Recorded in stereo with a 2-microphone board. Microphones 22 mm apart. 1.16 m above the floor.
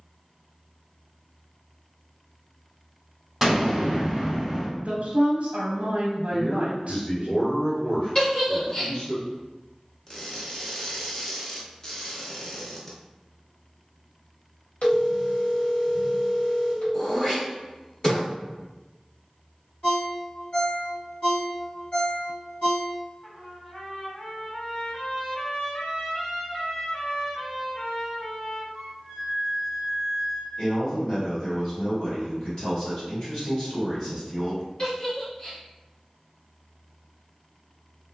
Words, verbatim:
Those songs are mined by Here is light. the order of worship for the Feast of In all the meadow there was nobody who could tell such interesting stories as the old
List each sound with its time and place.
3.4 s an explosion: 10° right (ahead or behind), 1.0 m
4.8 s a woman speaking: 65° right (ahead or behind), 0.5 m
6.3 s a man speaking: 65° left (ahead or behind), 1.8 m
8.2 s a giggle: 40° left (ahead or behind), 1.1 m
10.1 s crushing: 25° left (ahead or behind), 0.7 m
14.8 s a phone ringing: 75° left (ahead or behind), 1.2 m
16.9 s throat clearing: 35° left (ahead or behind), 1.2 m
19.8 s a ringtone: 45° left (ahead or behind), 1.0 m
23.2 s a trumpet: 30° left (ahead or behind), 1.4 m
28.8 s a flute: 10° left (ahead or behind), 0.7 m
30.6 s a man speaking: 50° left (ahead or behind), 2.0 m
34.8 s a giggle: 45° left (ahead or behind), 0.9 m